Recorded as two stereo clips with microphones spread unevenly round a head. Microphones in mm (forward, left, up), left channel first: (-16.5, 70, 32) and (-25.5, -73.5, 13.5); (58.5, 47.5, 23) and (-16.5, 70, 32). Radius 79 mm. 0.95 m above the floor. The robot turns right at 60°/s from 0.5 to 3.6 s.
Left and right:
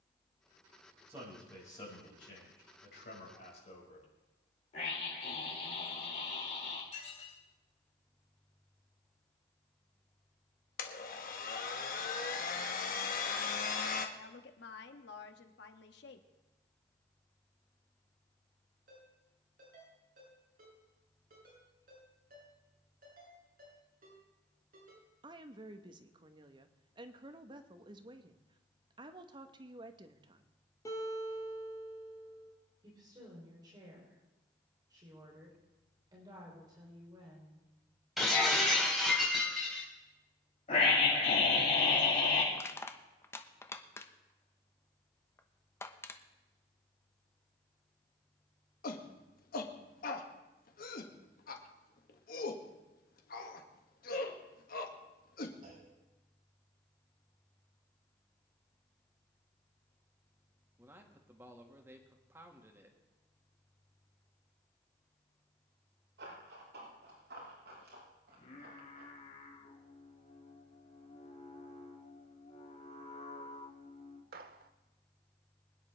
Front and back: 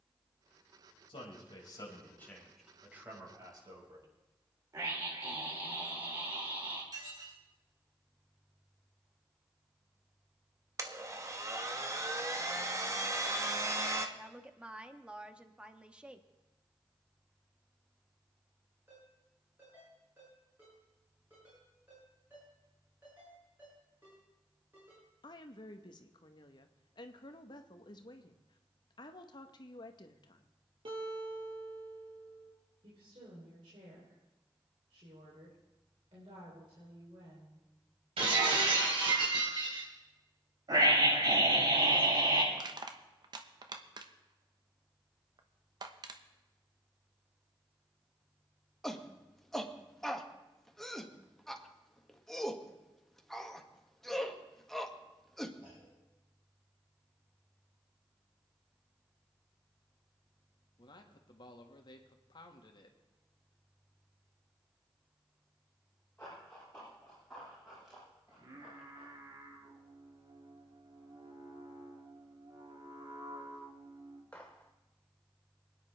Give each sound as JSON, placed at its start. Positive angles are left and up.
{"t": 1.1, "sound": "a man speaking", "azimuth_deg": -20, "distance_m": 5.0}
{"t": 4.7, "sound": "a scream", "azimuth_deg": 125, "distance_m": 3.5}
{"t": 6.9, "sound": "dishes clattering", "azimuth_deg": 130, "distance_m": 3.5}
{"t": 10.8, "sound": "a blender", "azimuth_deg": 110, "distance_m": 1.4}
{"t": 14.2, "sound": "a woman speaking", "azimuth_deg": 85, "distance_m": 1.3}
{"t": 18.9, "sound": "a ringtone", "azimuth_deg": -120, "distance_m": 7.5}
{"t": 25.2, "sound": "a woman speaking", "azimuth_deg": -40, "distance_m": 1.0}
{"t": 30.9, "sound": "a guitar", "azimuth_deg": 155, "distance_m": 4.5}
{"t": 32.8, "sound": "a woman speaking", "azimuth_deg": -155, "distance_m": 3.0}
{"t": 38.2, "sound": "breaking glass", "azimuth_deg": 175, "distance_m": 4.0}
{"t": 40.7, "sound": "a scream", "azimuth_deg": 130, "distance_m": 6.5}
{"t": 42.5, "sound": "crushing", "azimuth_deg": 160, "distance_m": 1.0}
{"t": 48.8, "sound": "a shout", "azimuth_deg": 65, "distance_m": 1.8}
{"t": 55.6, "sound": "a clunk", "azimuth_deg": -125, "distance_m": 9.0}
{"t": 60.8, "sound": "a man speaking", "azimuth_deg": -20, "distance_m": 1.6}
{"t": 66.2, "sound": "running footsteps", "azimuth_deg": -100, "distance_m": 9.0}
{"t": 68.3, "sound": "singing", "azimuth_deg": 130, "distance_m": 2.5}
{"t": 74.3, "sound": "a gunshot", "azimuth_deg": -100, "distance_m": 0.8}